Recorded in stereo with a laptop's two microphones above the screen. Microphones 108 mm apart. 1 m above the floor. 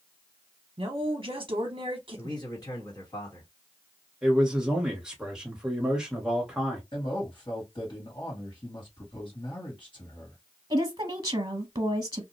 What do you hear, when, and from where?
0.8 s a woman speaking: 50° right (ahead or behind), 0.7 m
2.2 s a man speaking: 40° left (ahead or behind), 1.3 m
4.2 s a man speaking: 5° right (ahead or behind), 1.0 m
6.9 s a man speaking: 50° left (ahead or behind), 1.6 m
10.7 s a woman speaking: 50° right (ahead or behind), 0.7 m